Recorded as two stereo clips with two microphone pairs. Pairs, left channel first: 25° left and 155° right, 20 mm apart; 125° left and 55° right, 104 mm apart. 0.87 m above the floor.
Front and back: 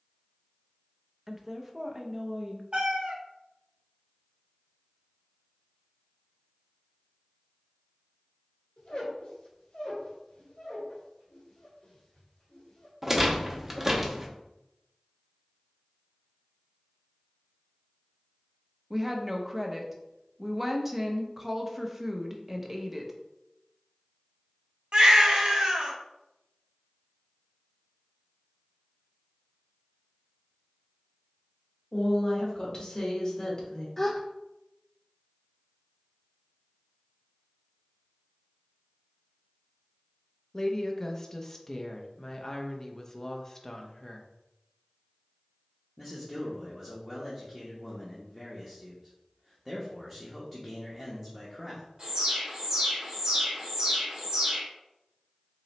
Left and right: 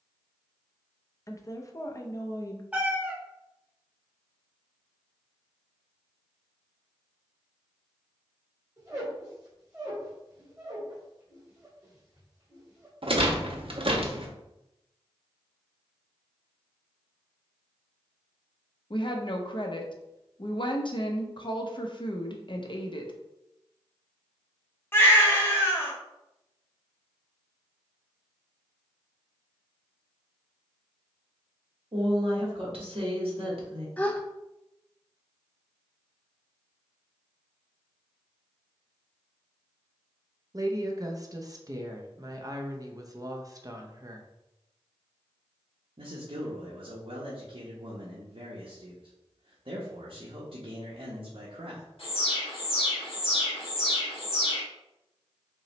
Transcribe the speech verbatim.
and therefore I know I We had no credit. We went in, called for food, and ate it. All I have got to say is that I Lady Augusta stared. My irony was lost on her. Missus Gilroy was a well-educated woman and very astute. Therefore, she hoped to gain her ends by craft.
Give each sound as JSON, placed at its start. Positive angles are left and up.
{"t": 1.3, "sound": "a woman speaking", "azimuth_deg": 145, "distance_m": 0.5}
{"t": 2.7, "sound": "a cat meowing", "azimuth_deg": -135, "distance_m": 0.7}
{"t": 8.8, "sound": "a squeak", "azimuth_deg": 0, "distance_m": 1.6}
{"t": 13.0, "sound": "a rattle", "azimuth_deg": -80, "distance_m": 0.6}
{"t": 18.9, "sound": "a woman speaking", "azimuth_deg": 130, "distance_m": 0.6}
{"t": 24.9, "sound": "a baby crying", "azimuth_deg": -175, "distance_m": 0.8}
{"t": 31.9, "sound": "a woman speaking", "azimuth_deg": -30, "distance_m": 1.5}
{"t": 34.0, "sound": "a gasp", "azimuth_deg": 65, "distance_m": 0.5}
{"t": 40.5, "sound": "a woman speaking", "azimuth_deg": -30, "distance_m": 0.6}
{"t": 46.0, "sound": "a man speaking", "azimuth_deg": -60, "distance_m": 0.8}
{"t": 52.0, "sound": "an alarm", "azimuth_deg": 150, "distance_m": 1.9}